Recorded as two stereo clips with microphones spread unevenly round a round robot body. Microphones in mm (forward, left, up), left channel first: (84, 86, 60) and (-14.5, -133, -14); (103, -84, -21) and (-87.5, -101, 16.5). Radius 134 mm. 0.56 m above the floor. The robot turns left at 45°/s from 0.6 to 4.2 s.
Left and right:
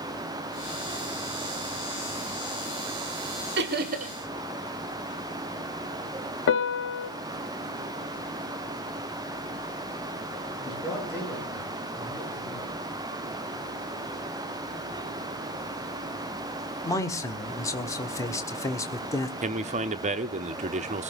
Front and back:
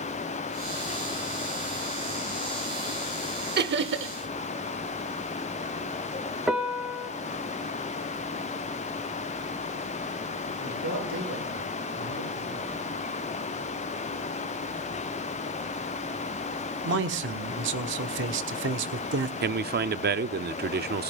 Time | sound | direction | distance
3.6 | laughter | 140° right | 1.7 m
6.5 | a piano | 80° left | 1.1 m
10.6 | a man speaking | 150° left | 7.5 m
16.9 | a man speaking | 155° left | 1.3 m
19.4 | a man speaking | 145° right | 0.9 m